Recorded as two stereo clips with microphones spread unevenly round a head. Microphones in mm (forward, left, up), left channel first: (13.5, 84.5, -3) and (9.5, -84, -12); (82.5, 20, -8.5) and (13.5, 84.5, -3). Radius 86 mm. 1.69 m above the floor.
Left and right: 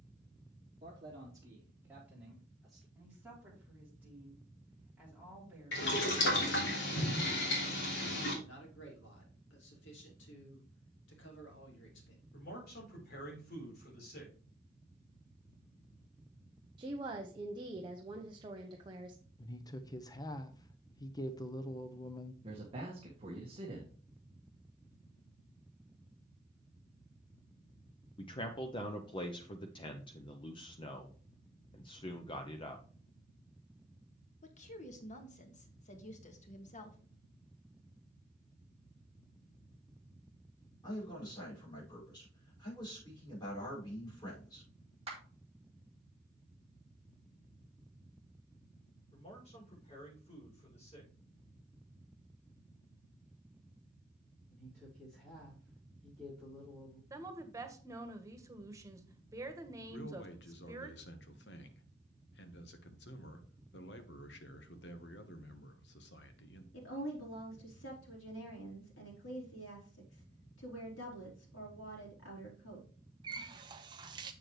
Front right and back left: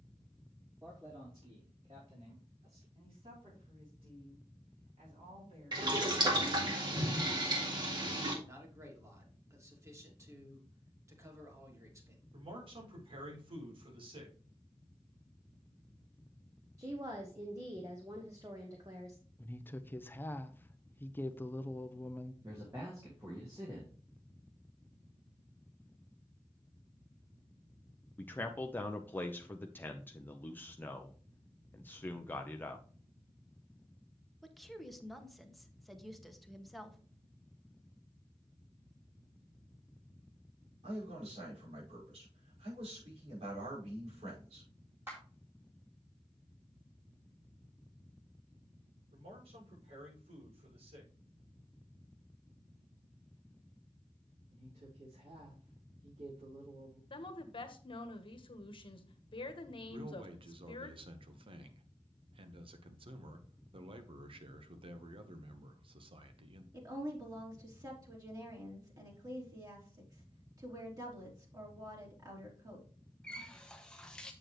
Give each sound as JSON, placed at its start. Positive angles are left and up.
{"t": 0.8, "sound": "a man speaking", "azimuth_deg": -155, "distance_m": 4.0}
{"t": 3.0, "sound": "a woman speaking", "azimuth_deg": -170, "distance_m": 3.5}
{"t": 5.7, "sound": "boiling", "azimuth_deg": 105, "distance_m": 3.0}
{"t": 8.4, "sound": "a man speaking", "azimuth_deg": 80, "distance_m": 3.0}
{"t": 12.3, "sound": "a man speaking", "azimuth_deg": 120, "distance_m": 4.0}
{"t": 16.8, "sound": "a woman speaking", "azimuth_deg": -155, "distance_m": 0.8}
{"t": 19.4, "sound": "a woman speaking", "azimuth_deg": 25, "distance_m": 0.7}
{"t": 22.4, "sound": "a man speaking", "azimuth_deg": -150, "distance_m": 1.7}
{"t": 28.2, "sound": "a man speaking", "azimuth_deg": 30, "distance_m": 0.7}
{"t": 34.4, "sound": "a woman speaking", "azimuth_deg": 50, "distance_m": 1.6}
{"t": 40.8, "sound": "a man speaking", "azimuth_deg": 155, "distance_m": 5.5}
{"t": 45.1, "sound": "a clap", "azimuth_deg": -150, "distance_m": 2.0}
{"t": 49.1, "sound": "a man speaking", "azimuth_deg": 145, "distance_m": 6.5}
{"t": 54.5, "sound": "a woman speaking", "azimuth_deg": 160, "distance_m": 5.0}
{"t": 57.1, "sound": "a woman speaking", "azimuth_deg": -20, "distance_m": 1.3}
{"t": 59.9, "sound": "a man speaking", "azimuth_deg": 115, "distance_m": 1.3}
{"t": 66.7, "sound": "a woman speaking", "azimuth_deg": 90, "distance_m": 3.5}
{"t": 73.2, "sound": "a running tap", "azimuth_deg": -125, "distance_m": 0.7}